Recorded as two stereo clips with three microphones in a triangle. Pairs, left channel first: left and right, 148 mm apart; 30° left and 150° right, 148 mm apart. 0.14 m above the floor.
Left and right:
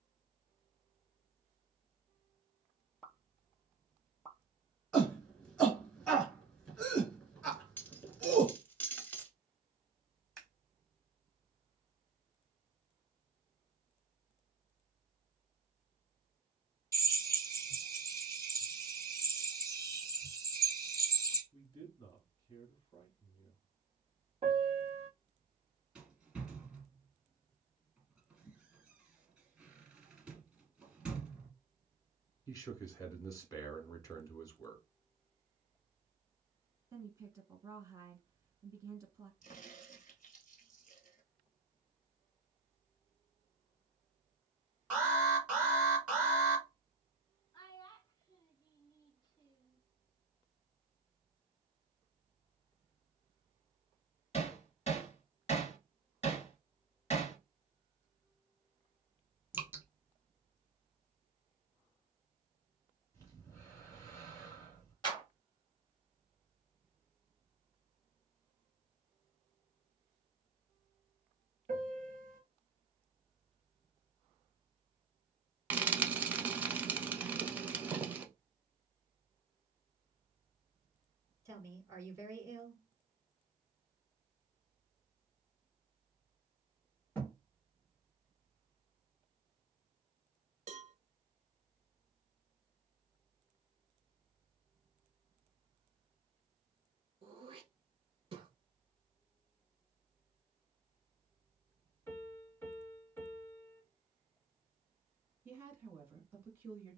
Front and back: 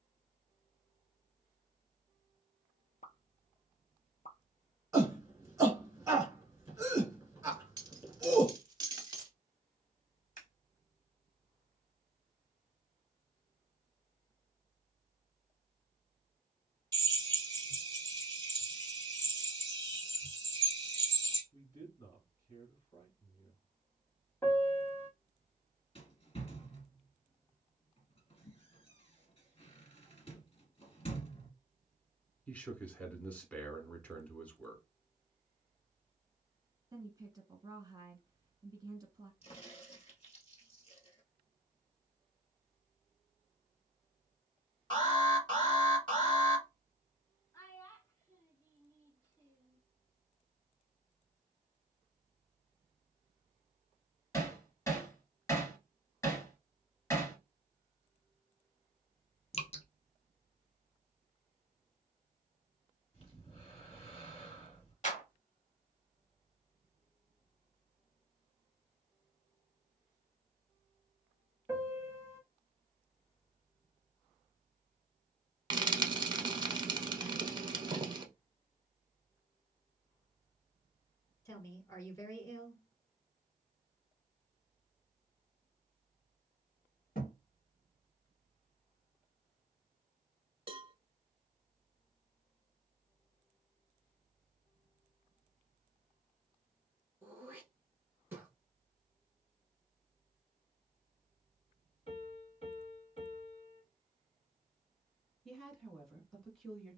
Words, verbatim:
We did not care to frighten you. He shook his head in despair and returned to his work. Then he picked up a rawhide and began to pluck. Tell me, are you very ill? He had, however, a peculiar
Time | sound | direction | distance
3.0 | a pop | 5° left | 0.5 m
4.9 | a shout | 165° left | 1.5 m
7.8 | a dropped coin | 165° left | 0.8 m
10.4 | scissors | straight ahead | 1.6 m
16.9 | a drill | 160° left | 1.1 m
21.5 | a man speaking | 60° left | 1.9 m
24.4 | a piano | 45° right | 0.8 m
25.9 | a rattle | 5° right | 2 m
32.5 | a man speaking | 95° left | 1.1 m
36.9 | a woman speaking | 125° right | 1.2 m
39.4 | a crack | 70° left | 1.1 m
44.9 | an alarm | 10° right | 2 m
47.5 | a child speaking | 70° left | 0.8 m
54.3 | hammering | 85° left | 1.3 m
59.5 | dripping | 15° right | 0.6 m
63.1 | breathing | 30° left | 2 m
65.0 | a clap | 40° left | 1.6 m
71.7 | a piano | 80° right | 0.9 m
75.7 | frying | 155° right | 0.6 m
81.5 | a woman speaking | 30° right | 1.5 m
87.2 | a thud | 10° left | 1.3 m
90.7 | a cowbell | 100° right | 0.6 m
97.2 | throat clearing | 85° right | 0.8 m
102.1 | a piano | 25° left | 1.2 m
105.5 | a woman speaking | 50° right | 1.4 m